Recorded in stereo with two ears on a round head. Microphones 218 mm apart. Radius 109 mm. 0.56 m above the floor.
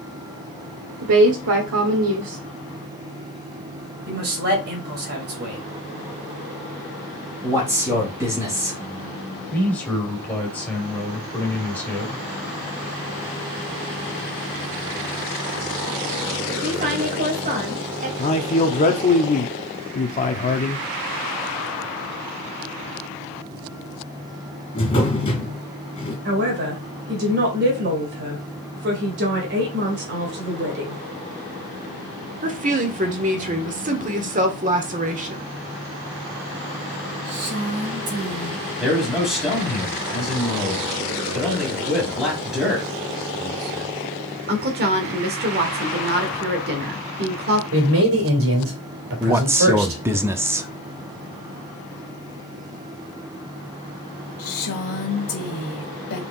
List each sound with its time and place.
1.0 s a woman speaking: 65° right (ahead or behind), 1.3 m
4.1 s a man speaking: 45° right (ahead or behind), 3.5 m
7.4 s a man speaking: 10° right (ahead or behind), 3.5 m
9.5 s a man speaking: 10° left (ahead or behind), 2.5 m
16.5 s a woman speaking: 35° right (ahead or behind), 3 m
18.2 s a man speaking: 30° left (ahead or behind), 0.9 m
24.8 s a drawer: 20° left (ahead or behind), 2.5 m
26.2 s a man speaking: 45° right (ahead or behind), 3 m
32.4 s a woman speaking: 35° right (ahead or behind), 1.4 m
37.2 s a woman speaking: 50° right (ahead or behind), 4.5 m
38.8 s a man speaking: centre (ahead or behind), 3 m
44.5 s a woman speaking: 40° right (ahead or behind), 1.6 m
47.7 s a man speaking: 60° right (ahead or behind), 3 m
49.2 s a man speaking: 10° right (ahead or behind), 0.6 m
54.4 s a woman speaking: 60° left (ahead or behind), 1.7 m